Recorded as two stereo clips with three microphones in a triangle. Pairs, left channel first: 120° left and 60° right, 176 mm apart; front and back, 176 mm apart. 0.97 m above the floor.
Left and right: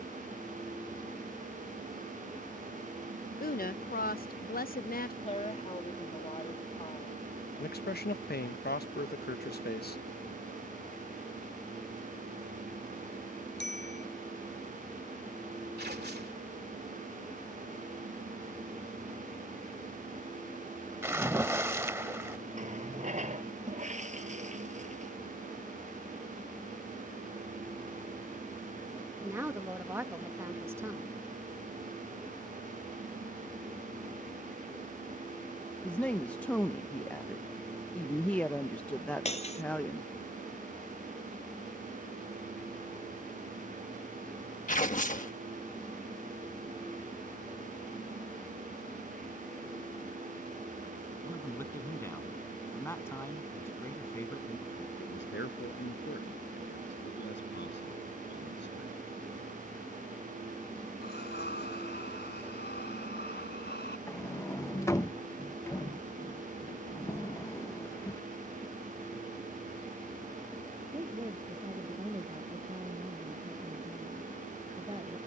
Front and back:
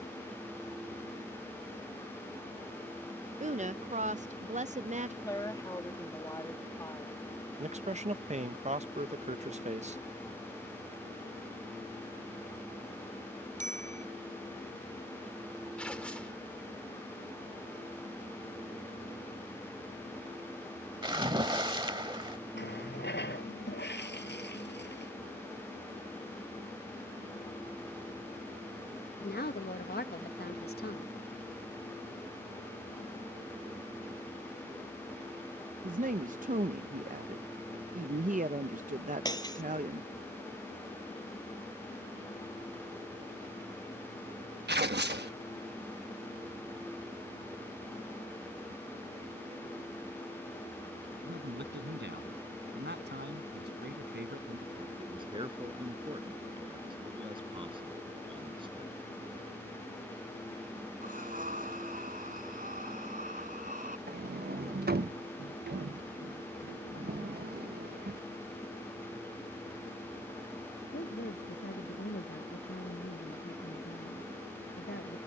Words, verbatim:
Una crossed Blessed Mat. Clara held it in the light of the fire. An expression of pain crossed Bertha Kircher's face. Now the Lord of Arkell had found his tongue. His name is Tony, he added. Even he had understood that was Italian. He lifted him down. From that time, his greater favorite was therefore unimportant, as little as possible.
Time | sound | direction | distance
3.4 | a woman speaking | 140° left | ?
5.2 | a woman speaking | 70° left | ?
7.6 | a man speaking | 130° left | ?
13.6 | a bicycle bell | 135° left | ?
15.8 | tearing paper | 85° right | ?
21.0 | a splash | 130° right | ?
22.5 | a running tap | 15° right | ?
29.2 | a woman speaking | 15° left | ?
35.8 | a woman speaking | 160° right | ?
39.2 | breaking glass | 65° left | ?
44.7 | tearing paper | 165° left | ?
51.2 | a man speaking | 165° right | ?
55.0 | a man speaking | 120° left | ?
61.0 | breathing | 140° left | ?
64.1 | a sliding door | 165° right | ?
70.9 | a woman speaking | 5° left | ?